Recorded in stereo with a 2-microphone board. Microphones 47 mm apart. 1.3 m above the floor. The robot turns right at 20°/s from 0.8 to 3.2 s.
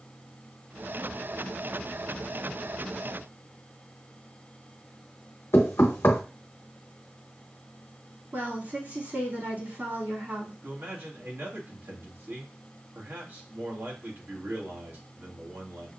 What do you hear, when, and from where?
5.5 s knocking: 70° left (ahead or behind), 0.9 m
8.3 s a woman speaking: 50° right (ahead or behind), 2.5 m
10.6 s a man speaking: 50° right (ahead or behind), 1.7 m